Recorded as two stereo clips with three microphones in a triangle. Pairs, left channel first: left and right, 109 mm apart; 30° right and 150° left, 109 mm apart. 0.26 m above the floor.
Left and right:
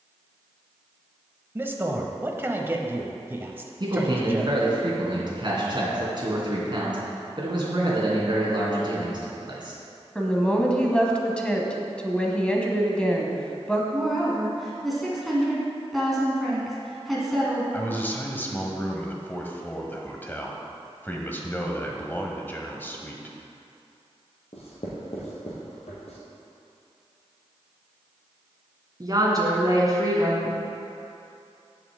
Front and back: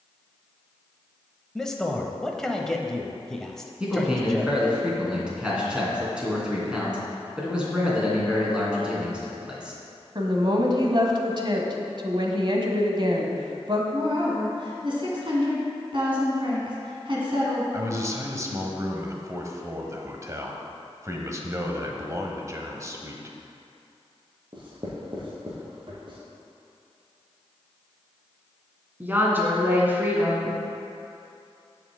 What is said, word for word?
Miss Thorne, what can I get you? He asked, People turning came to there Jen. fairly frequently to cash checks of two or three pounds, but it was rare that any very large dealings took place. From the moment he left the tent to when he entered it again, Buck Moreover, the six hundred thousand francs had settled. I was assigned a small room in the fourth floor of the hotel, for you must know that I belong to the general suite. Yonder lay freedom.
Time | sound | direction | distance
1.6 | a man speaking | 105° right | 1.0 m
3.8 | a man speaking | 130° right | 3 m
10.2 | a woman speaking | 170° left | 1.4 m
13.9 | a woman speaking | straight behind | 2.5 m
17.7 | a man speaking | 140° left | 1.3 m
24.5 | writing | 110° left | 3 m
29.0 | a woman speaking | 140° right | 2 m